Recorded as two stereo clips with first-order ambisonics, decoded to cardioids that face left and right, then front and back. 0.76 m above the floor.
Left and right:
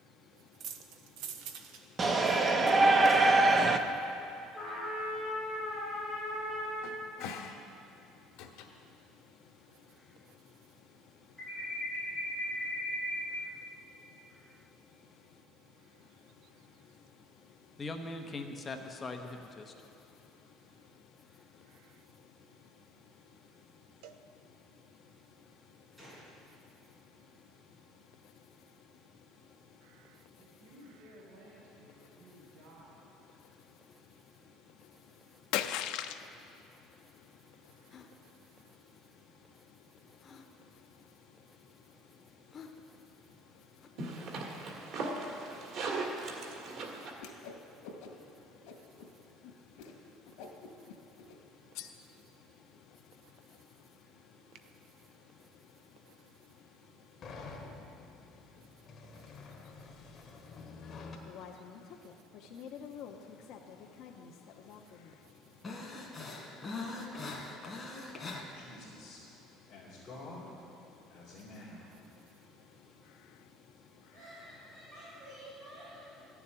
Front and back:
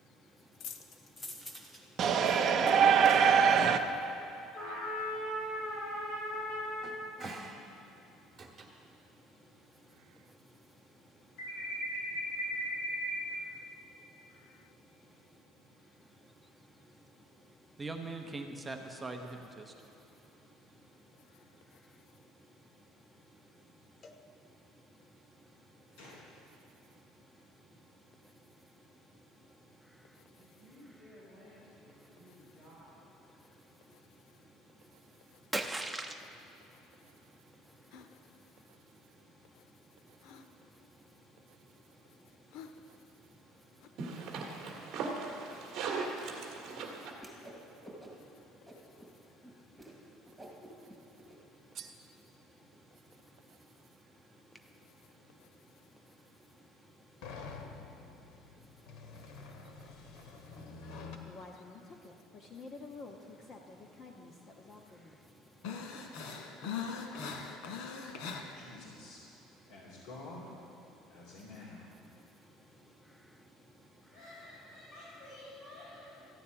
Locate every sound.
0.6 s keys jangling: 40° right, 0.7 m; by 1.9 s 90° right, 1.5 m
2.0 s a shout: 150° right, 0.6 m
4.5 s a trumpet: 10° right, 4.5 m
6.8 s a cupboard door: 110° left, 1.2 m
11.4 s an alarm: 5° left, 4 m
17.8 s a man speaking: 120° left, 0.8 m
24.0 s a cowbell: 70° right, 0.7 m
26.0 s a gunshot: 10° right, 5.5 m
30.4 s a woman speaking: 85° right, 3.5 m
35.5 s a splash: 95° left, 0.5 m
37.9 s a gasp: 25° left, 0.8 m
44.0 s a zipper: 135° right, 1.7 m
47.2 s a whoosh: 90° left, 2 m
51.8 s cutlery clinking: 125° left, 0.7 m
54.5 s a finger snap: 85° right, 0.6 m
57.2 s a sliding door: 30° left, 1.3 m
61.3 s a woman speaking: 60° left, 0.8 m
65.6 s breathing: 15° left, 1.6 m
68.5 s a man speaking: 25° left, 3 m
74.1 s laughter: 35° right, 4.5 m